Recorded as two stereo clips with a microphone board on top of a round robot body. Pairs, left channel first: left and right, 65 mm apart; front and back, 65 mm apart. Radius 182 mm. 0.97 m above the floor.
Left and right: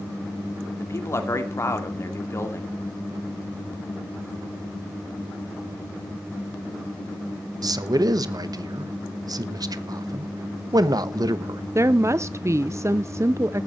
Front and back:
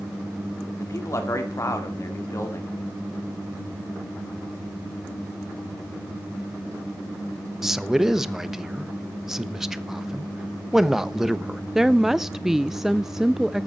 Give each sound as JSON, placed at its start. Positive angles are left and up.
{"t": 0.8, "sound": "a man speaking", "azimuth_deg": 45, "distance_m": 2.5}
{"t": 7.6, "sound": "a man speaking", "azimuth_deg": -95, "distance_m": 1.3}
{"t": 11.8, "sound": "a woman speaking", "azimuth_deg": -95, "distance_m": 0.7}